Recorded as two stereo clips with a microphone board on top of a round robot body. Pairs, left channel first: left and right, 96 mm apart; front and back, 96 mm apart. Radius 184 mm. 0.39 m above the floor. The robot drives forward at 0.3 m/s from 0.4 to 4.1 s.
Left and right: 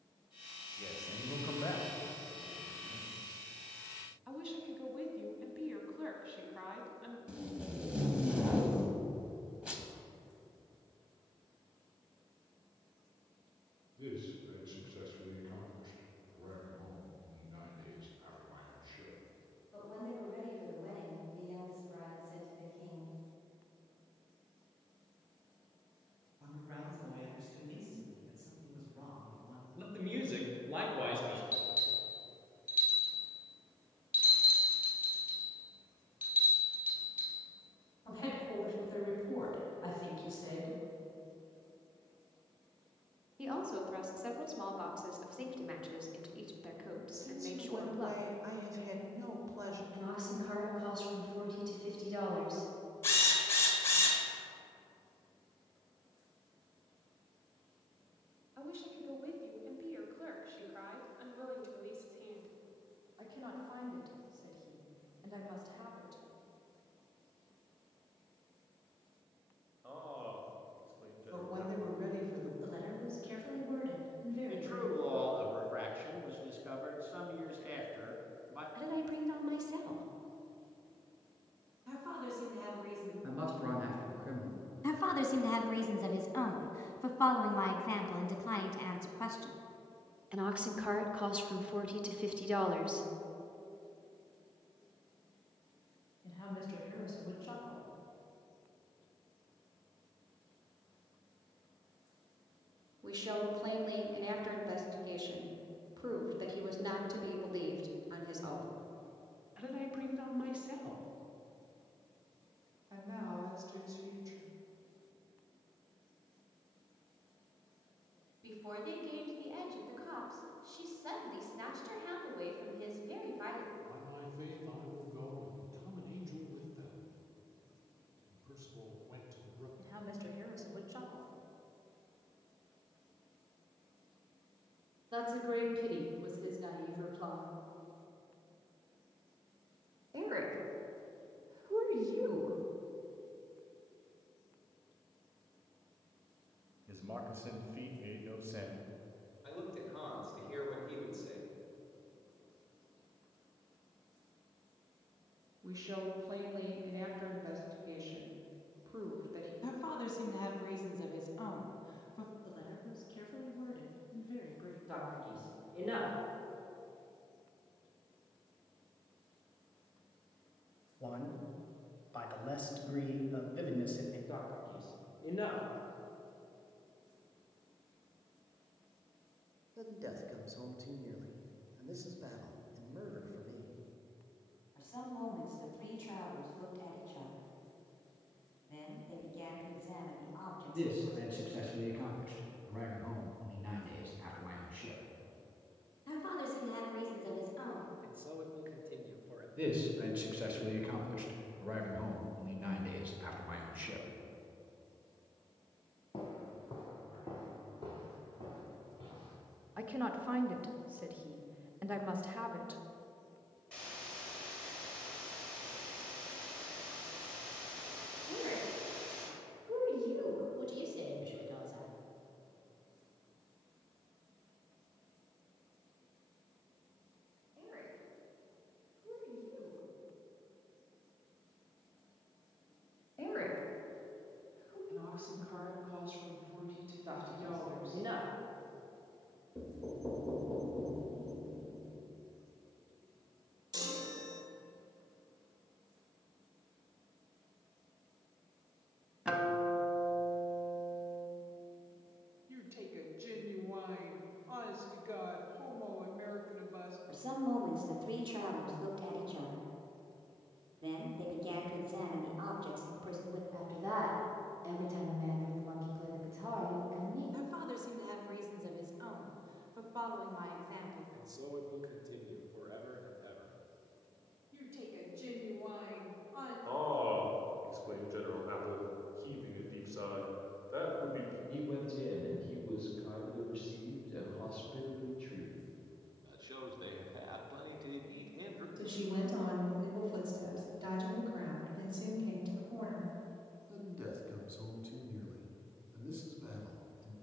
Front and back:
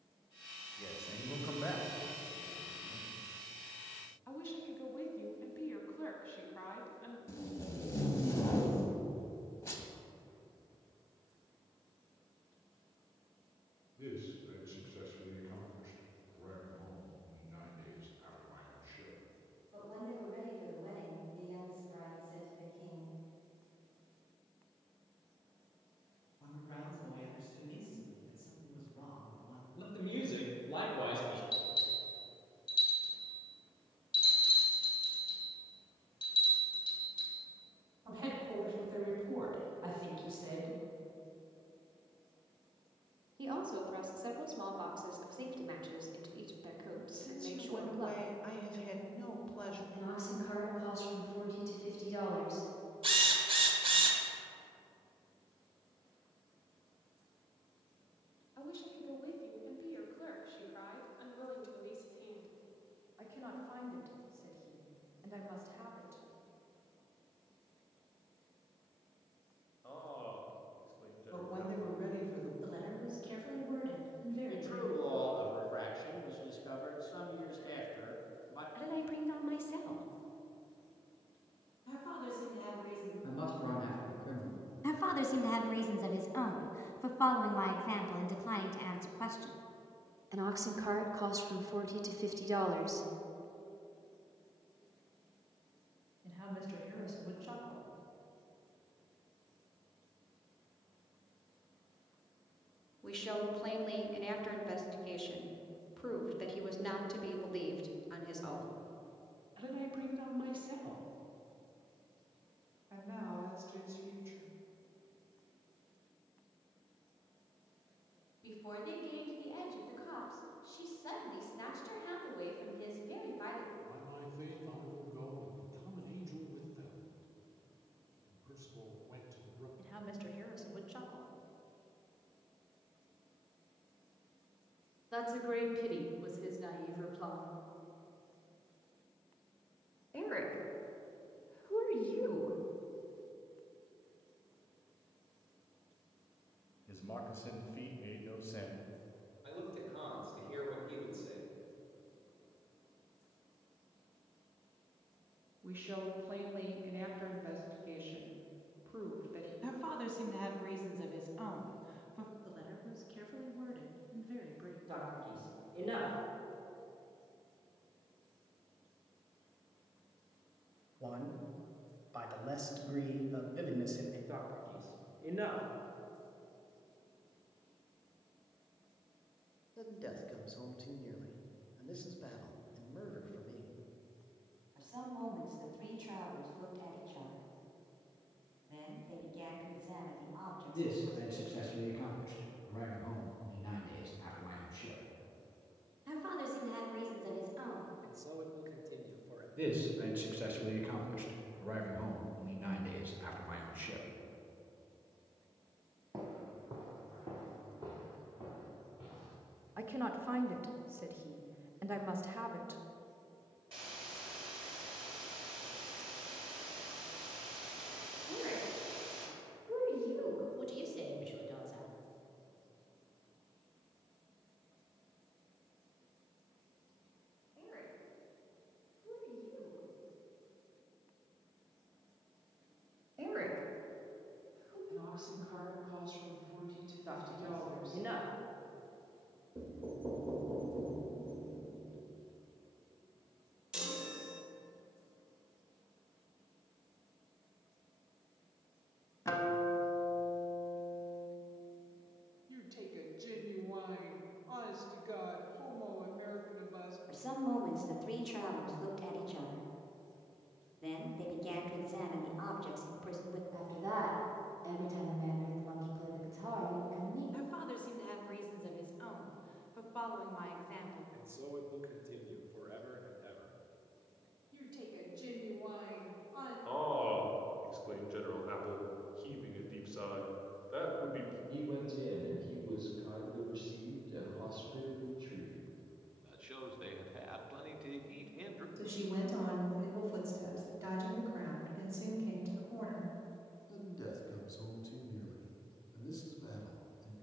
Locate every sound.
0.8 s a man speaking: 50° left, 1.2 m; by 3.1 s 105° left, 1.1 m
4.3 s a woman speaking: 30° right, 1.4 m
7.3 s tape being pulled: 25° right, 1.0 m
14.0 s a man speaking: 120° right, 2.0 m
19.7 s a woman speaking: straight behind, 2.5 m
26.4 s a man speaking: 50° right, 2 m
29.8 s a man speaking: 30° right, 2 m
31.5 s a bell: 30° right, 2.5 m
38.0 s a woman speaking: 145° left, 2.0 m
43.4 s a woman speaking: 170° right, 1.2 m
47.1 s a woman speaking: 70° right, 1.2 m
49.9 s a woman speaking: 55° right, 2 m
53.0 s a drill: 155° left, 0.9 m
58.6 s a woman speaking: 45° right, 1.3 m
63.2 s a woman speaking: 120° right, 1.6 m
69.8 s a man speaking: 40° right, 1.0 m
71.3 s a woman speaking: 60° right, 1.7 m
72.6 s a woman speaking: 150° right, 2.5 m
74.5 s a man speaking: 30° right, 1.3 m
78.8 s a woman speaking: 60° right, 1.1 m
81.9 s a woman speaking: 35° right, 1.8 m
83.2 s a man speaking: 30° right, 1.8 m
84.8 s a woman speaking: 45° left, 0.8 m
90.3 s a woman speaking: 160° right, 0.8 m
96.2 s a woman speaking: 140° left, 1.4 m
103.0 s a woman speaking: 85° right, 1.2 m
109.6 s a woman speaking: 165° right, 1.2 m
112.9 s a woman speaking: 125° right, 1.7 m
118.4 s a woman speaking: 45° right, 1.6 m
123.8 s a man speaking: 135° right, 1.5 m
129.8 s a woman speaking: 100° right, 1.2 m
135.1 s a woman speaking: 95° right, 1.4 m
140.1 s a woman speaking: 65° right, 1.1 m
146.9 s a man speaking: 45° right, 0.9 m
149.4 s a man speaking: straight behind, 2.0 m
155.6 s a woman speaking: 120° right, 1.1 m
159.6 s a woman speaking: 115° left, 0.9 m
162.4 s a woman speaking: 115° left, 1.0 m
164.9 s a man speaking: 170° right, 2.5 m
171.0 s a man speaking: 150° left, 1.2 m
174.3 s a man speaking: 125° left, 1.4 m
179.8 s a man speaking: 70° right, 1.1 m
184.8 s a woman speaking: 150° left, 2 m
190.7 s a man speaking: 30° right, 1.4 m
196.1 s a woman speaking: 145° left, 1.8 m
198.0 s a man speaking: 150° right, 0.9 m
199.6 s a man speaking: 135° right, 1.4 m
206.1 s footsteps: 135° left, 1.0 m; by 209.3 s 100° right, 2 m
209.8 s a woman speaking: 140° right, 0.8 m
213.7 s a hiss: 170° left, 2 m
218.3 s a woman speaking: 115° right, 2 m
220.6 s a woman speaking: 90° right, 1.6 m
227.6 s a woman speaking: 65° right, 1.4 m
233.2 s a woman speaking: 150° left, 1.3 m
234.9 s a woman speaking: 155° right, 1.6 m
237.1 s a man speaking: 115° right, 1.0 m
239.6 s knocking: straight behind, 0.9 m
243.7 s a chime: 100° right, 1.0 m
249.2 s a guitar: 15° right, 1.0 m
252.5 s a woman speaking: 145° right, 1.2 m
257.1 s a woman speaking: 90° right, 1.2 m
263.5 s a woman speaking: 140° right, 1.5 m
267.3 s a woman speaking: 70° right, 1.2 m
271.1 s a man speaking: 120° right, 1.0 m
274.5 s a woman speaking: 145° right, 2 m
276.6 s a man speaking: 105° right, 1.5 m
281.5 s a man speaking: 165° left, 1.3 m
286.2 s a man speaking: 100° right, 1.0 m
288.8 s a woman speaking: 120° right, 1.9 m
293.7 s a man speaking: 30° right, 1.5 m